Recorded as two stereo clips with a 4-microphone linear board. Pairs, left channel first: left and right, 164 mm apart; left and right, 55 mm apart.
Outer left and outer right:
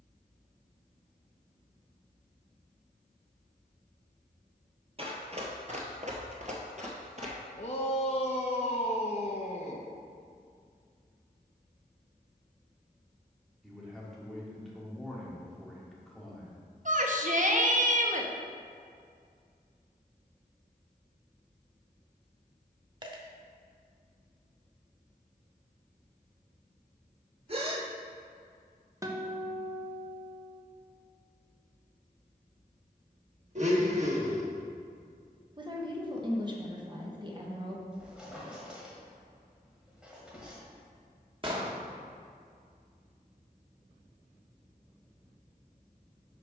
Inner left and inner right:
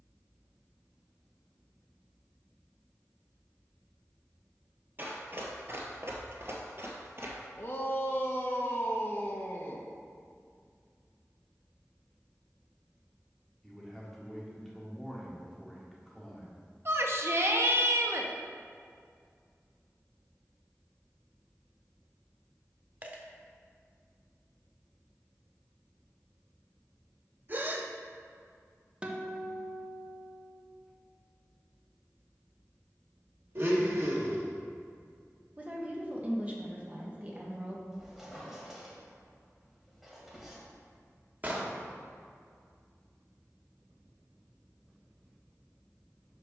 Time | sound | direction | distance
5.0 | running footsteps | 35° right (ahead or behind) | 1.3 m
7.6 | a shout | 45° left (ahead or behind) | 0.7 m
13.6 | a man speaking | centre (ahead or behind) | 1.6 m
16.9 | a shout | 50° right (ahead or behind) | 0.8 m
23.0 | a dropped coin | 30° right (ahead or behind) | 0.7 m
27.5 | a gasp | 35° right (ahead or behind) | 0.7 m
29.0 | a guitar | 20° right (ahead or behind) | 0.8 m
33.5 | a blender | 45° right (ahead or behind) | 1.1 m
35.6 | a woman speaking | 30° right (ahead or behind) | 1.0 m
37.9 | a squeak | 5° right (ahead or behind) | 1.4 m
41.4 | an explosion | 30° right (ahead or behind) | 1.3 m